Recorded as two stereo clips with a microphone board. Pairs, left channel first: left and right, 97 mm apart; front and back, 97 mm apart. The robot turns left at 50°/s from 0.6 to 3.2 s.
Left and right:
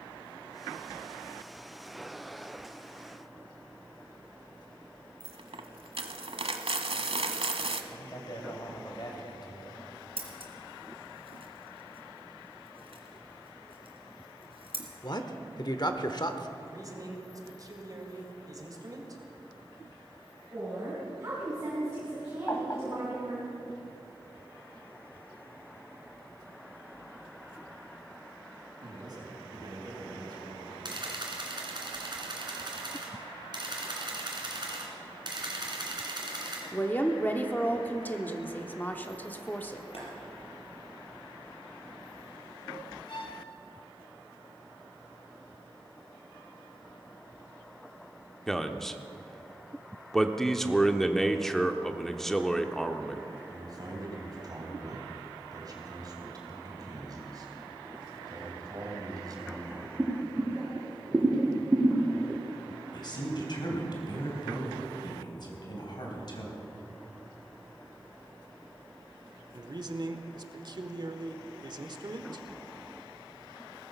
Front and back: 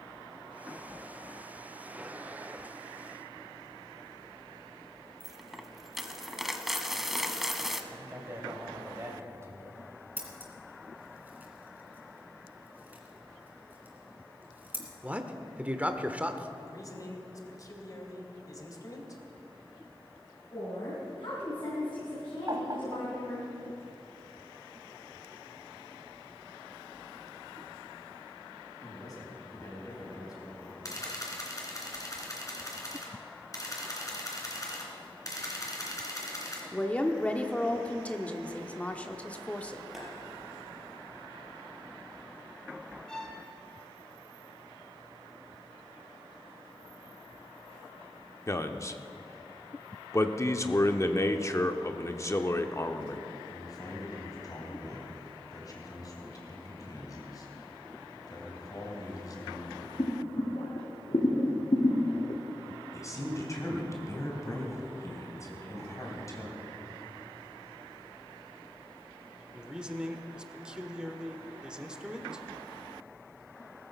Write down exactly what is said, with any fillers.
What? Have you dropped your shots? Reasoning is peculiarly his instrument? Or how can seven sticks of candy be divided among? William, ready for all contingencies, marshalled his forces. Guns, but these were in the nature of an auxiliary armament. They seem determined to bear both opinions in hard tone. The reasoning is peculiarly his instrument?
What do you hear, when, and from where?
5.2 s a dropped coin: 95° right, 0.9 m
7.9 s a man speaking: 120° left, 2.5 m
10.2 s scissors: 110° right, 2.5 m
15.0 s a man speaking: 110° left, 1.0 m
16.6 s a man speaking: 45° right, 2 m
20.5 s a woman speaking: 30° right, 4 m
22.5 s tapping: 140° left, 1.4 m
28.8 s a man speaking: 45° right, 5 m
30.9 s a camera shutter: 55° right, 3 m
36.7 s a woman speaking: 50° left, 0.9 m
39.9 s boiling: 95° left, 4.5 m
43.1 s a violin: 85° left, 1.6 m
48.5 s a man speaking: 5° left, 0.8 m
53.5 s a man speaking: 50° right, 3.5 m
60.0 s boiling: 15° right, 3 m
62.9 s a woman speaking: 55° left, 3.5 m
69.5 s a man speaking: 100° right, 1.0 m